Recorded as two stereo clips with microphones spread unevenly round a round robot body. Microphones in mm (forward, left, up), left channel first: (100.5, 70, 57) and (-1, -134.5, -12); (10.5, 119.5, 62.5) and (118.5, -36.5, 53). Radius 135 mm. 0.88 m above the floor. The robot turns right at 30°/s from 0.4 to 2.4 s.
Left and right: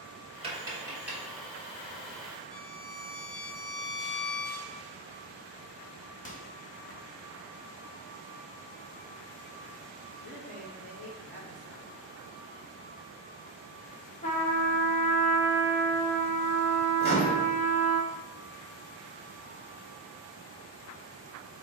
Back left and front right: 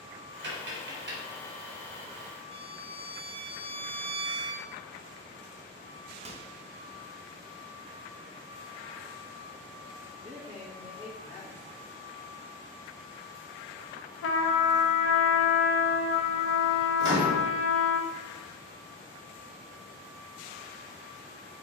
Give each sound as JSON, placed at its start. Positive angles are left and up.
{"t": 0.4, "sound": "tapping", "azimuth_deg": -60, "distance_m": 2.0}
{"t": 2.5, "sound": "a violin", "azimuth_deg": -50, "distance_m": 0.6}
{"t": 6.2, "sound": "a microwave", "azimuth_deg": 5, "distance_m": 0.7}
{"t": 10.2, "sound": "a man speaking", "azimuth_deg": 10, "distance_m": 1.9}
{"t": 14.2, "sound": "a trumpet", "azimuth_deg": 135, "distance_m": 0.6}
{"t": 17.0, "sound": "a microwave", "azimuth_deg": 15, "distance_m": 2.0}